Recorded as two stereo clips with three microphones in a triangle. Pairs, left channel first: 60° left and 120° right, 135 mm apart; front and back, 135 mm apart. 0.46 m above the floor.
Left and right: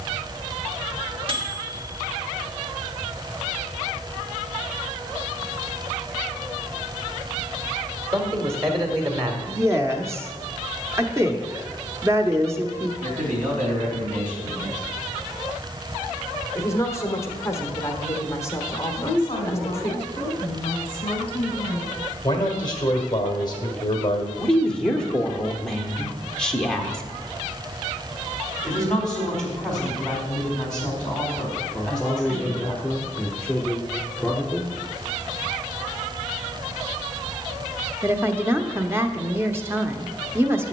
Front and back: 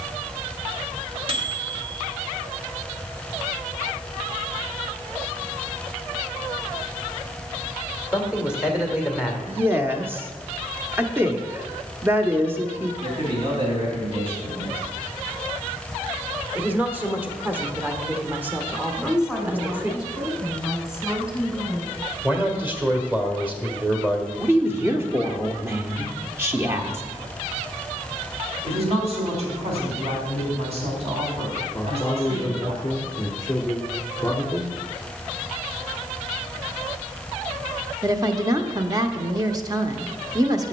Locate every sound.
1.3 s a microwave: 150° right, 1.1 m
8.1 s a man speaking: 100° right, 1.9 m
9.5 s a woman speaking: 140° right, 0.7 m
13.0 s a man speaking: 135° right, 3.5 m
16.6 s a woman speaking: 110° left, 1.3 m
19.0 s a woman speaking: 95° left, 2.5 m
22.2 s a man speaking: 105° left, 1.6 m
24.4 s a woman speaking: 135° left, 0.9 m
28.6 s a woman speaking: 145° left, 4 m
31.7 s a man speaking: 5° right, 1.4 m
38.0 s a woman speaking: 170° right, 0.7 m